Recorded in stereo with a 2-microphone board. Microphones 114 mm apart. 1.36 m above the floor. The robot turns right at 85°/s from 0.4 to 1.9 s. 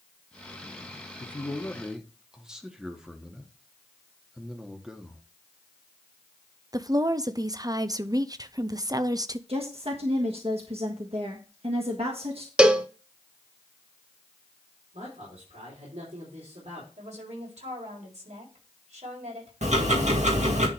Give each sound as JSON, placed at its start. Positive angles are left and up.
{"t": 1.2, "sound": "a man speaking", "azimuth_deg": 125, "distance_m": 1.3}
{"t": 6.7, "sound": "a woman speaking", "side_deg": -30, "distance_m": 0.5}
{"t": 9.5, "sound": "a woman speaking", "side_deg": -60, "distance_m": 1.5}
{"t": 12.6, "sound": "a cowbell", "side_deg": -5, "distance_m": 0.6}
{"t": 14.9, "sound": "a man speaking", "side_deg": -85, "distance_m": 4.0}
{"t": 17.0, "sound": "a woman speaking", "side_deg": -85, "distance_m": 4.0}
{"t": 19.6, "sound": "ticking", "side_deg": -85, "distance_m": 1.7}